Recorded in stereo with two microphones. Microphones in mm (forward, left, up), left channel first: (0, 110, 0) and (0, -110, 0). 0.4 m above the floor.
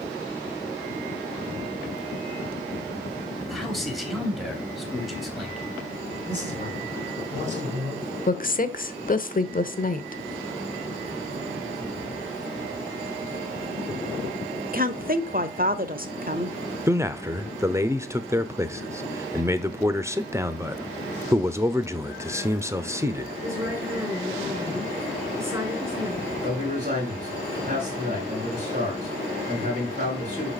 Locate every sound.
3.5 s a man speaking: centre (ahead or behind), 3 m
6.3 s a man speaking: 35° right (ahead or behind), 5 m
8.3 s a woman speaking: 40° left (ahead or behind), 1.0 m
14.7 s a woman speaking: 40° right (ahead or behind), 1.1 m
16.9 s a man speaking: 10° right (ahead or behind), 0.8 m
23.4 s a woman speaking: 10° right (ahead or behind), 5.5 m
26.4 s a man speaking: 35° right (ahead or behind), 5 m